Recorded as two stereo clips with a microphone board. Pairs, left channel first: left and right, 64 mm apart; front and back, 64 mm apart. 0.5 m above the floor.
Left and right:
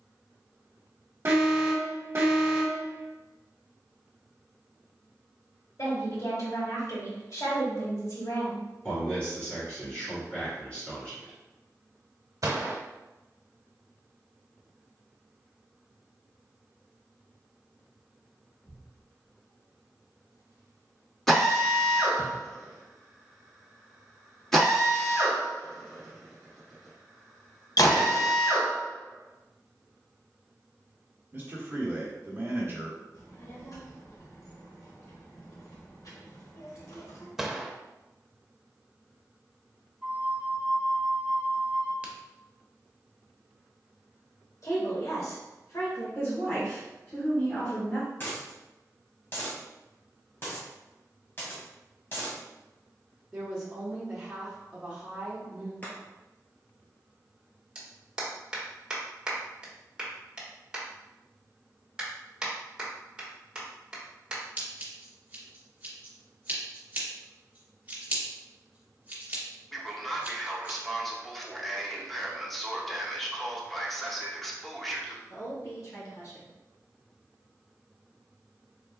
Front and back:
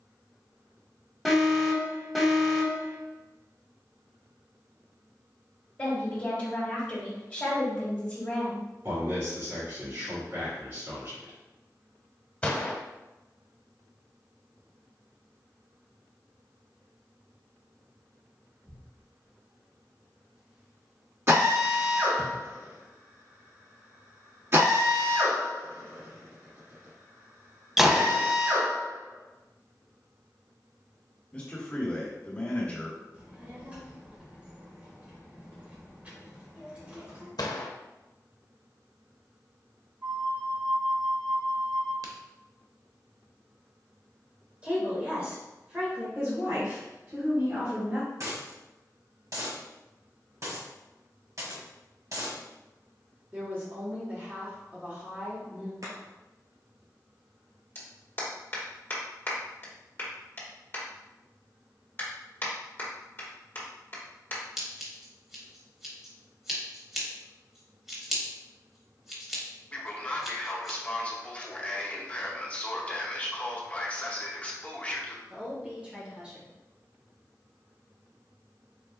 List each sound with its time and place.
1.2 s an alarm: 90° right, 1.2 m
5.8 s a woman speaking: 70° left, 2.0 m
8.8 s a man speaking: 150° left, 1.9 m
12.4 s a gunshot: 70° right, 1.0 m
18.7 s a thud: 100° left, 1.5 m
21.3 s a drill: 170° left, 1.5 m
27.8 s a gunshot: 95° left, 0.6 m
31.3 s a man speaking: 65° right, 1.4 m
33.1 s a child speaking: 110° left, 1.4 m
37.4 s a gunshot: 5° right, 0.5 m
40.0 s a flute: 175° right, 2.0 m
42.0 s a crack: 165° right, 0.6 m
44.6 s a woman speaking: 110° left, 1.7 m
46.1 s a woman speaking: 135° left, 1.2 m
48.2 s a dropped coin: 140° left, 1.7 m
53.3 s a woman speaking: 160° right, 1.0 m
55.8 s chopping: 150° left, 1.6 m
57.8 s a clap: 25° right, 1.2 m
64.6 s scissors: 100° right, 1.4 m
69.7 s a man speaking: 5° left, 0.7 m
75.3 s a woman speaking: 110° left, 1.2 m